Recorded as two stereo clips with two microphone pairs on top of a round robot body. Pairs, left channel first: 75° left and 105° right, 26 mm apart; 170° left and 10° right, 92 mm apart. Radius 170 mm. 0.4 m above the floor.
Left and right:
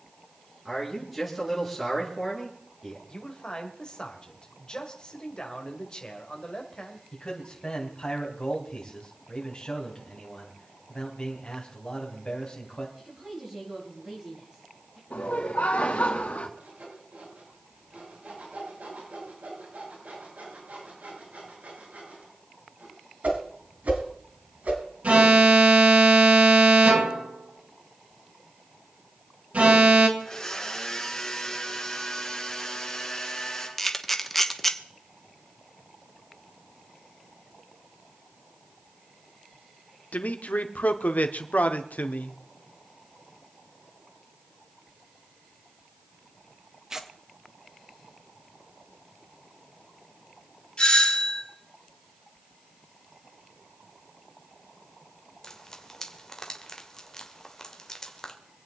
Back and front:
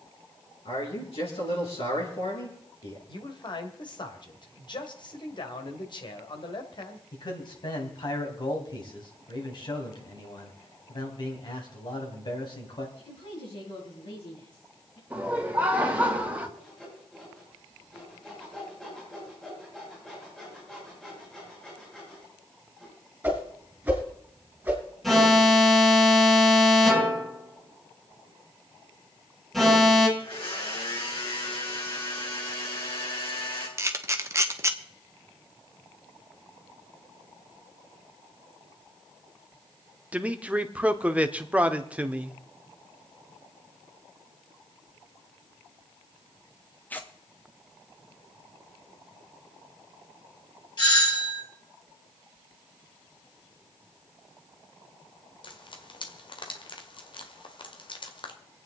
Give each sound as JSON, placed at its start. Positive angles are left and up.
{"t": 0.7, "sound": "a man speaking", "azimuth_deg": 170, "distance_m": 6.5}
{"t": 3.1, "sound": "a man speaking", "azimuth_deg": 140, "distance_m": 2.0}
{"t": 7.1, "sound": "a man speaking", "azimuth_deg": 135, "distance_m": 3.5}
{"t": 13.0, "sound": "a woman speaking", "azimuth_deg": -165, "distance_m": 5.5}
{"t": 15.1, "sound": "laughter", "azimuth_deg": 60, "distance_m": 2.5}
{"t": 16.6, "sound": "sawing", "azimuth_deg": -110, "distance_m": 9.0}
{"t": 23.2, "sound": "a whoosh", "azimuth_deg": -85, "distance_m": 3.0}
{"t": 25.0, "sound": "an alarm", "azimuth_deg": -105, "distance_m": 2.5}
{"t": 30.2, "sound": "a blender", "azimuth_deg": 150, "distance_m": 5.5}
{"t": 33.8, "sound": "a camera shutter", "azimuth_deg": -20, "distance_m": 1.4}
{"t": 40.1, "sound": "a man speaking", "azimuth_deg": 65, "distance_m": 1.3}
{"t": 46.9, "sound": "tearing paper", "azimuth_deg": -135, "distance_m": 1.4}
{"t": 50.8, "sound": "a doorbell", "azimuth_deg": 135, "distance_m": 4.0}
{"t": 55.4, "sound": "frying", "azimuth_deg": 150, "distance_m": 1.8}